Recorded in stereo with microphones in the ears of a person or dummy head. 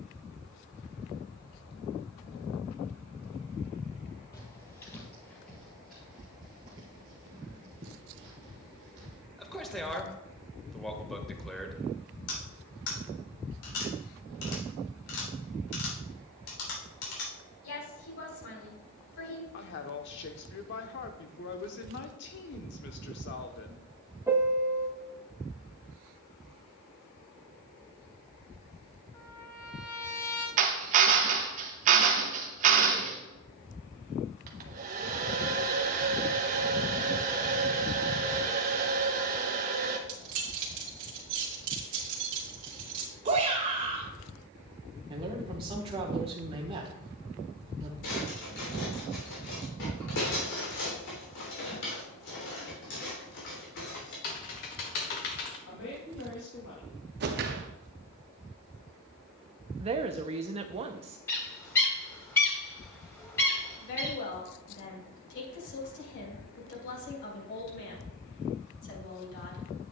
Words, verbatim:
Of course they are, the Woggle Bug declared. Yes, he was smiling, for he... I had all Shakespeare by heart before I was in my teens, Mister Salvin. I learned from some travelers whom they met. The... A maiden marries for money. There is a reason at once. Very well, then take the silks to him with the blessing of an old man, said Woolly Dod.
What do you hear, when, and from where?
4.3 s footsteps: 20° left (ahead or behind), 2.0 m; by 9.2 s 30° right (ahead or behind), 2.5 m
9.4 s a man speaking: centre (ahead or behind), 1.6 m
12.3 s cutlery clinking: 80° left, 3 m
17.6 s a woman speaking: 85° left, 4 m
19.5 s a woman speaking: 60° left (ahead or behind), 1.0 m
24.3 s a piano: 10° right (ahead or behind), 1.1 m
29.1 s a trumpet: 20° left (ahead or behind), 3 m
30.6 s a drill: 40° right (ahead or behind), 0.7 m
34.5 s a hair dryer: 50° right (ahead or behind), 0.9 m
40.1 s keys jangling: 45° right (ahead or behind), 2 m
43.2 s a shout: 35° right (ahead or behind), 2.0 m
45.1 s a man speaking: 30° right (ahead or behind), 1.4 m
48.0 s a drawer: 65° left (ahead or behind), 3 m
54.2 s typing on a keyboard: 50° left (ahead or behind), 1.7 m
55.7 s a woman speaking: 85° left, 2.5 m
57.2 s a whoosh: 55° right (ahead or behind), 0.7 m
59.8 s a woman speaking: 35° right (ahead or behind), 0.8 m
61.3 s a bird: 15° left (ahead or behind), 2.5 m
63.8 s a woman speaking: 65° left (ahead or behind), 4.5 m